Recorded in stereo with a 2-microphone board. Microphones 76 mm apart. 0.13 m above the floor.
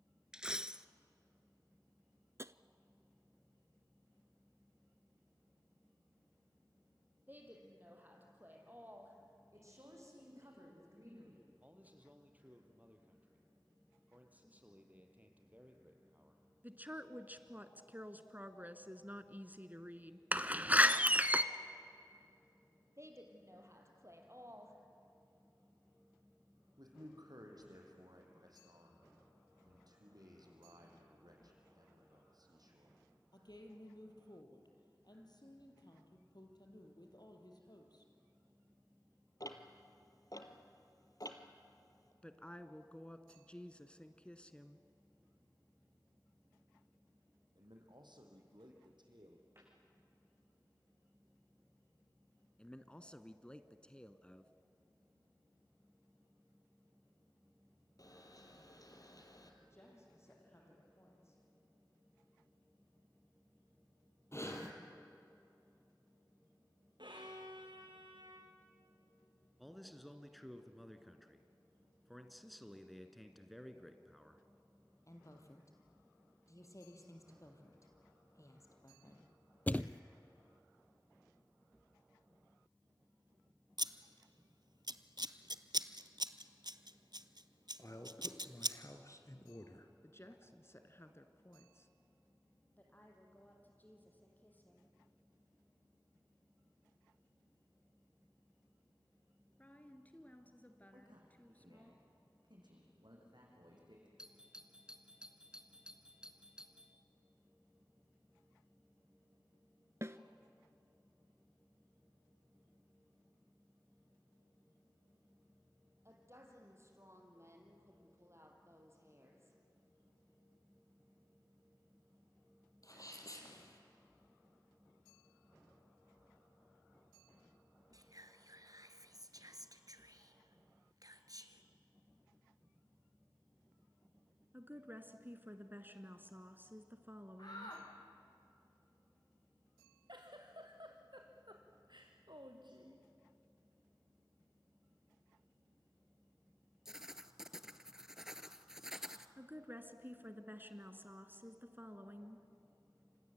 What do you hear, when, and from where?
0.3 s a dropped coin: 10° right (ahead or behind), 0.6 m
2.4 s tapping: 40° right (ahead or behind), 0.5 m
7.3 s a woman speaking: 25° right (ahead or behind), 5 m
9.5 s a woman speaking: 40° right (ahead or behind), 7.5 m
11.6 s a man speaking: 20° right (ahead or behind), 3 m
16.6 s a woman speaking: 25° right (ahead or behind), 1.2 m
20.3 s a door slam: 20° right (ahead or behind), 0.8 m
23.0 s a woman speaking: 40° right (ahead or behind), 3.5 m
26.8 s a man speaking: 60° right (ahead or behind), 5 m
33.3 s a woman speaking: 65° left (ahead or behind), 4 m
39.4 s ticking: 50° left (ahead or behind), 1.8 m
42.2 s a woman speaking: 15° left (ahead or behind), 1.2 m
47.5 s a man speaking: 75° right (ahead or behind), 4 m
49.5 s a cupboard door: 35° right (ahead or behind), 7.5 m
52.6 s a man speaking: 15° left (ahead or behind), 1.0 m
58.0 s a camera shutter: 55° left (ahead or behind), 2.5 m
59.6 s a woman speaking: 35° left (ahead or behind), 7 m
64.3 s breathing: 35° left (ahead or behind), 3 m
67.0 s a violin: 85° right, 3.5 m
69.6 s a man speaking: centre (ahead or behind), 1.7 m
75.1 s a woman speaking: 45° left (ahead or behind), 3.5 m
79.7 s a thud: 20° left (ahead or behind), 0.7 m
83.8 s scissors: 70° right (ahead or behind), 0.8 m
87.8 s a man speaking: 45° left (ahead or behind), 2.5 m
90.0 s a woman speaking: 35° left (ahead or behind), 1.8 m
92.8 s a woman speaking: 25° left (ahead or behind), 4.5 m
99.6 s a woman speaking: 20° left (ahead or behind), 2 m
100.9 s a man speaking: 75° right (ahead or behind), 7.5 m
104.2 s a doorbell: 10° right (ahead or behind), 1.7 m
110.0 s a snare drum: 35° right (ahead or behind), 1.0 m
116.0 s a woman speaking: 35° right (ahead or behind), 4.5 m
122.8 s a sneeze: 50° left (ahead or behind), 4.5 m
127.9 s whispering: 55° right (ahead or behind), 1.7 m
134.5 s a woman speaking: 25° right (ahead or behind), 1.3 m
137.4 s a shout: 60° left (ahead or behind), 5 m
140.1 s a giggle: 75° right (ahead or behind), 3.5 m
146.8 s writing: 5° right (ahead or behind), 1.0 m
149.4 s a woman speaking: 25° right (ahead or behind), 1.7 m